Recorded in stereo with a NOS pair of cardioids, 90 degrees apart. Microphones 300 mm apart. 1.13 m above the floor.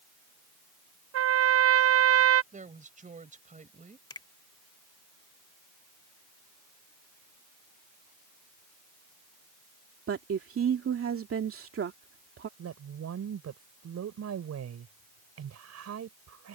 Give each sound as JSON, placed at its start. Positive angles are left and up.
{"t": 1.1, "sound": "a trumpet", "azimuth_deg": -50}
{"t": 2.5, "sound": "a woman speaking", "azimuth_deg": -25}
{"t": 4.1, "sound": "a finger snap", "azimuth_deg": 15}
{"t": 10.1, "sound": "a woman speaking", "azimuth_deg": -40}
{"t": 12.6, "sound": "a woman speaking", "azimuth_deg": -55}